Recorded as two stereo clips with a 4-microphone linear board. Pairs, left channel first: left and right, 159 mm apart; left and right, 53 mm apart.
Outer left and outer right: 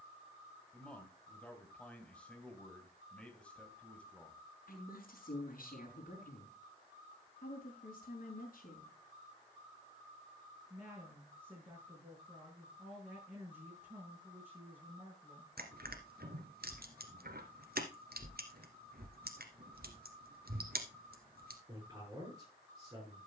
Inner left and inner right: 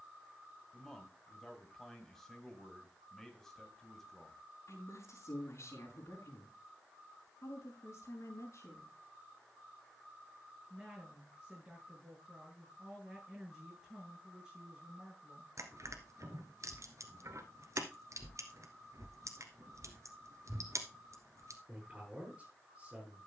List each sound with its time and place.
0.7 s a man speaking: 5° left (ahead or behind), 3 m
4.7 s a woman speaking: 65° left (ahead or behind), 4.5 m
7.4 s a woman speaking: 65° left (ahead or behind), 4.5 m
10.7 s a woman speaking: 15° right (ahead or behind), 7.5 m
15.6 s crushing: 75° right (ahead or behind), 1.6 m
21.7 s a man speaking: 25° right (ahead or behind), 7.5 m